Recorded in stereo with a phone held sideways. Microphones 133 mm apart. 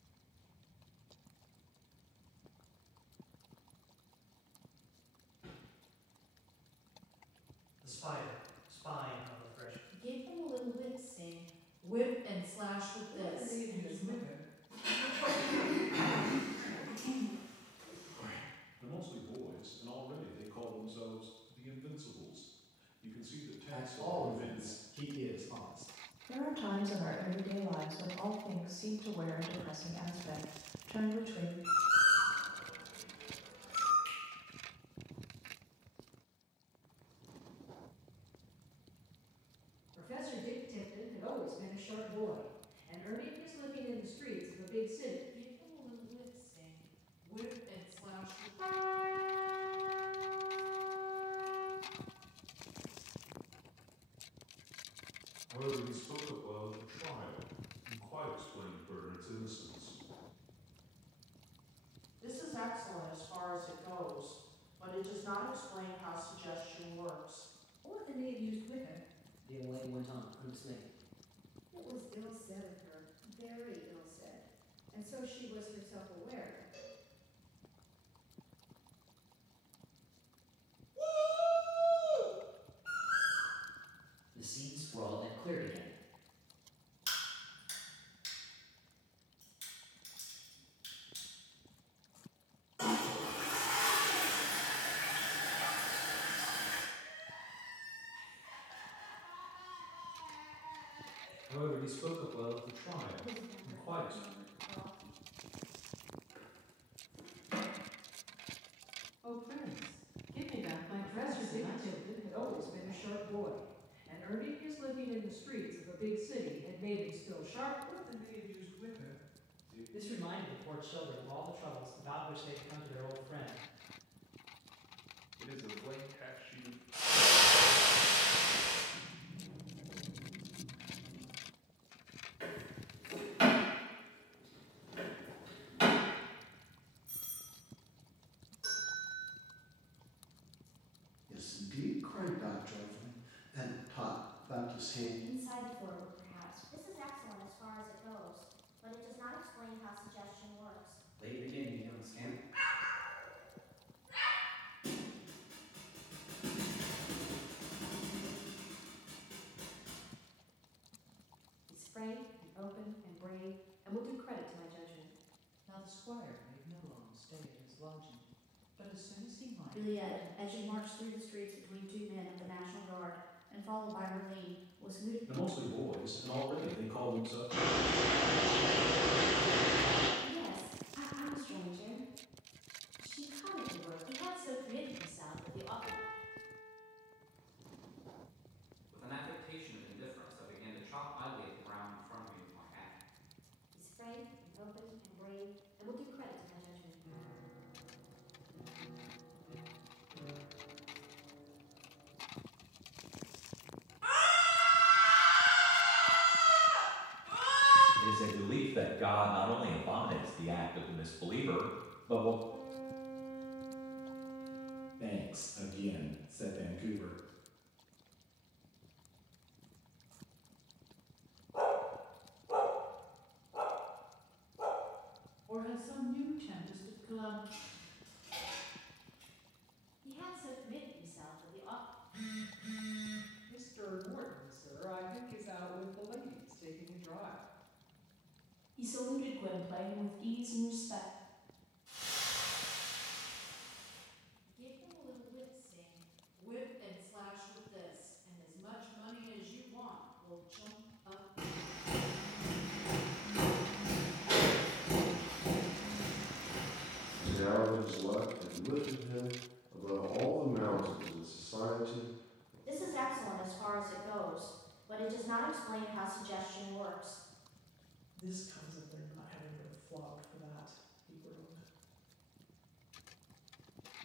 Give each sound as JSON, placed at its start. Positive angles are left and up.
{"t": 5.4, "sound": "a whoosh", "side_deg": -15, "distance_m": 1.7}
{"t": 7.8, "sound": "a man speaking", "side_deg": 0, "distance_m": 1.8}
{"t": 9.9, "sound": "a woman speaking", "side_deg": -25, "distance_m": 1.3}
{"t": 13.1, "sound": "a man speaking", "side_deg": -40, "distance_m": 0.8}
{"t": 14.7, "sound": "throat clearing", "side_deg": 20, "distance_m": 1.3}
{"t": 18.8, "sound": "a man speaking", "side_deg": -5, "distance_m": 1.4}
{"t": 23.7, "sound": "a man speaking", "side_deg": -45, "distance_m": 1.0}
{"t": 26.3, "sound": "a woman speaking", "side_deg": -25, "distance_m": 0.8}
{"t": 31.6, "sound": "a bird", "side_deg": -55, "distance_m": 0.6}
{"t": 34.0, "sound": "a finger snap", "side_deg": -25, "distance_m": 0.8}
{"t": 40.0, "sound": "a woman speaking", "side_deg": -25, "distance_m": 1.5}
{"t": 45.2, "sound": "a woman speaking", "side_deg": -50, "distance_m": 1.2}
{"t": 48.6, "sound": "a trumpet", "side_deg": -40, "distance_m": 0.6}
{"t": 55.5, "sound": "a man speaking", "side_deg": -25, "distance_m": 1.5}
{"t": 62.2, "sound": "a woman speaking", "side_deg": 0, "distance_m": 1.9}
{"t": 67.8, "sound": "a man speaking", "side_deg": 40, "distance_m": 0.6}
{"t": 71.7, "sound": "a woman speaking", "side_deg": -30, "distance_m": 1.3}
{"t": 76.7, "sound": "a cowbell", "side_deg": -5, "distance_m": 1.8}
{"t": 81.0, "sound": "a shout", "side_deg": -30, "distance_m": 0.7}
{"t": 82.8, "sound": "a bird", "side_deg": -10, "distance_m": 1.9}
{"t": 84.3, "sound": "a man speaking", "side_deg": -35, "distance_m": 0.8}
{"t": 87.1, "sound": "a crack", "side_deg": 55, "distance_m": 0.8}
{"t": 92.8, "sound": "a toilet flushing", "side_deg": -15, "distance_m": 1.6}
{"t": 96.9, "sound": "crying", "side_deg": -40, "distance_m": 1.9}
{"t": 101.5, "sound": "a man speaking", "side_deg": -40, "distance_m": 1.2}
{"t": 103.2, "sound": "a woman speaking", "side_deg": 0, "distance_m": 1.1}
{"t": 106.3, "sound": "a drawer", "side_deg": 10, "distance_m": 0.8}
{"t": 109.2, "sound": "a woman speaking", "side_deg": -10, "distance_m": 0.8}
{"t": 111.0, "sound": "a woman speaking", "side_deg": -25, "distance_m": 1.0}
{"t": 117.8, "sound": "a man speaking", "side_deg": -20, "distance_m": 1.6}
{"t": 119.9, "sound": "a man speaking", "side_deg": -45, "distance_m": 1.1}
{"t": 125.4, "sound": "a man speaking", "side_deg": 10, "distance_m": 0.5}
{"t": 126.9, "sound": "a splash", "side_deg": 5, "distance_m": 0.9}
{"t": 128.9, "sound": "a sliding door", "side_deg": 15, "distance_m": 0.6}
{"t": 132.4, "sound": "a drawer", "side_deg": -50, "distance_m": 1.2}
{"t": 137.1, "sound": "a doorbell", "side_deg": 5, "distance_m": 0.8}
{"t": 138.6, "sound": "a bell", "side_deg": -25, "distance_m": 1.9}
{"t": 141.3, "sound": "a man speaking", "side_deg": 15, "distance_m": 1.0}
{"t": 145.2, "sound": "a woman speaking", "side_deg": -10, "distance_m": 1.2}
{"t": 146.7, "sound": "a woman speaking", "side_deg": -10, "distance_m": 1.2}
{"t": 151.2, "sound": "a man speaking", "side_deg": -30, "distance_m": 1.8}
{"t": 152.5, "sound": "an explosion", "side_deg": 35, "distance_m": 1.1}
{"t": 154.8, "sound": "a thud", "side_deg": 5, "distance_m": 1.2}
{"t": 161.7, "sound": "a woman speaking", "side_deg": 10, "distance_m": 0.6}
{"t": 165.7, "sound": "a woman speaking", "side_deg": -30, "distance_m": 0.8}
{"t": 169.7, "sound": "a woman speaking", "side_deg": -10, "distance_m": 0.7}
{"t": 175.3, "sound": "a man speaking", "side_deg": 0, "distance_m": 1.3}
{"t": 177.5, "sound": "boiling", "side_deg": -10, "distance_m": 1.6}
{"t": 180.2, "sound": "a woman speaking", "side_deg": 5, "distance_m": 2.0}
{"t": 184.1, "sound": "a woman speaking", "side_deg": -5, "distance_m": 1.9}
{"t": 185.8, "sound": "a piano", "side_deg": 15, "distance_m": 1.3}
{"t": 188.9, "sound": "a man speaking", "side_deg": -40, "distance_m": 1.8}
{"t": 193.7, "sound": "a woman speaking", "side_deg": -60, "distance_m": 0.6}
{"t": 197.0, "sound": "a piano", "side_deg": -10, "distance_m": 1.1}
{"t": 204.0, "sound": "a scream", "side_deg": -15, "distance_m": 1.2}
{"t": 208.0, "sound": "a man speaking", "side_deg": -30, "distance_m": 0.8}
{"t": 212.4, "sound": "a flute", "side_deg": -30, "distance_m": 0.6}
{"t": 215.0, "sound": "a man speaking", "side_deg": -10, "distance_m": 1.4}
{"t": 221.5, "sound": "a dog barking", "side_deg": 30, "distance_m": 0.6}
{"t": 225.5, "sound": "a woman speaking", "side_deg": 0, "distance_m": 1.5}
{"t": 227.4, "sound": "a dropped coin", "side_deg": -5, "distance_m": 1.5}
{"t": 230.0, "sound": "a woman speaking", "side_deg": 10, "distance_m": 1.5}
{"t": 231.9, "sound": "a phone buzzing", "side_deg": 10, "distance_m": 1.1}
{"t": 233.5, "sound": "a woman speaking", "side_deg": 55, "distance_m": 0.6}
{"t": 238.8, "sound": "a woman speaking", "side_deg": -45, "distance_m": 0.7}
{"t": 241.9, "sound": "a splash", "side_deg": -30, "distance_m": 2.0}
{"t": 244.5, "sound": "a woman speaking", "side_deg": -45, "distance_m": 1.1}
{"t": 251.4, "sound": "tapping", "side_deg": -15, "distance_m": 1.9}
{"t": 257.2, "sound": "a man speaking", "side_deg": -40, "distance_m": 0.6}
{"t": 262.7, "sound": "a woman speaking", "side_deg": -50, "distance_m": 0.9}
{"t": 268.2, "sound": "a woman speaking", "side_deg": 40, "distance_m": 0.7}